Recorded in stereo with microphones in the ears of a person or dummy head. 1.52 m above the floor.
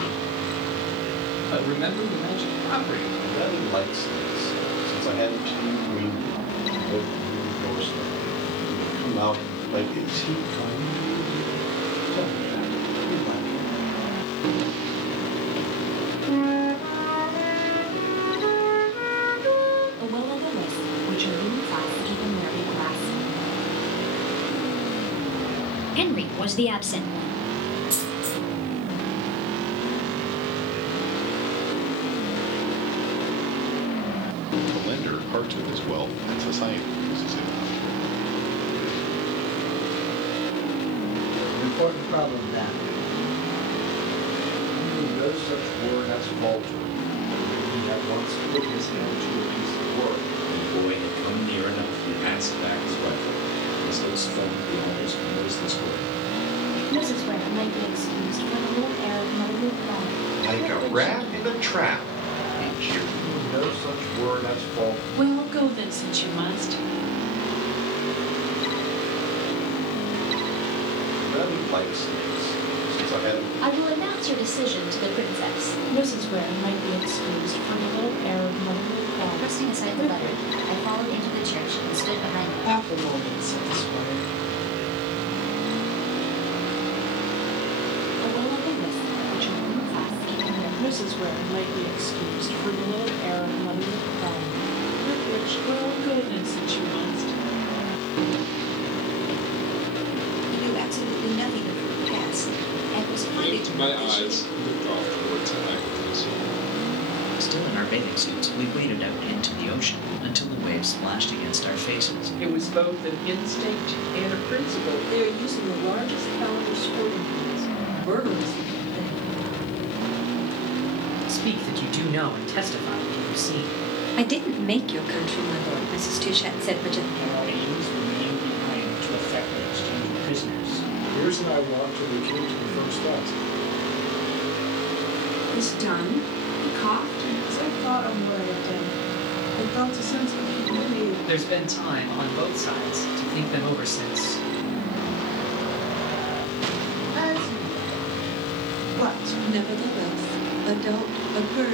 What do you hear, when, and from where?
1.5 s a man speaking: 20° left (ahead or behind), 1.2 m
3.2 s a man speaking: 40° left (ahead or behind), 1.5 m
9.9 s a man speaking: 50° left (ahead or behind), 0.9 m
16.3 s a flute: 75° left (ahead or behind), 1.3 m
20.0 s a woman speaking: 80° right, 1.1 m
26.0 s a woman speaking: 35° left (ahead or behind), 0.5 m
27.9 s a dropped coin: 20° right (ahead or behind), 1.0 m
34.7 s a man speaking: 45° right (ahead or behind), 0.6 m
41.5 s a man speaking: 60° left (ahead or behind), 0.7 m
44.8 s a man speaking: 40° right (ahead or behind), 1.6 m
50.5 s a man speaking: 70° left (ahead or behind), 0.8 m
56.9 s a woman speaking: 20° right (ahead or behind), 0.6 m
60.4 s a man speaking: 10° right (ahead or behind), 1.1 m
63.1 s a man speaking: 20° right (ahead or behind), 1.1 m
65.2 s a woman speaking: 70° right (ahead or behind), 0.8 m
71.2 s a man speaking: 30° right (ahead or behind), 1.4 m
73.6 s a woman speaking: 70° right (ahead or behind), 0.7 m
75.9 s a woman speaking: 30° left (ahead or behind), 0.7 m
79.4 s a woman speaking: 40° right (ahead or behind), 0.6 m
82.6 s a woman speaking: 40° left (ahead or behind), 1.2 m
88.2 s a woman speaking: 60° right (ahead or behind), 1.5 m
90.8 s a woman speaking: 20° right (ahead or behind), 0.7 m
95.7 s a woman speaking: 30° left (ahead or behind), 0.7 m
100.5 s a woman speaking: 40° left (ahead or behind), 0.8 m
103.4 s a man speaking: 35° left (ahead or behind), 0.7 m
107.4 s a man speaking: 65° left (ahead or behind), 0.6 m
112.4 s a woman speaking: 10° right (ahead or behind), 0.6 m
115.1 s a woman speaking: 50° right (ahead or behind), 1.1 m
121.3 s a man speaking: 65° right (ahead or behind), 0.7 m
124.2 s a woman speaking: centre (ahead or behind), 0.6 m
127.2 s a man speaking: 40° right (ahead or behind), 1.6 m
131.1 s a man speaking: 55° left (ahead or behind), 1.4 m
135.5 s a woman speaking: 70° left (ahead or behind), 1.3 m
137.4 s a woman speaking: 60° left (ahead or behind), 1.0 m
141.3 s a man speaking: 65° left (ahead or behind), 0.8 m
147.2 s a woman speaking: 55° right (ahead or behind), 0.9 m
149.4 s a woman speaking: 50° right (ahead or behind), 0.6 m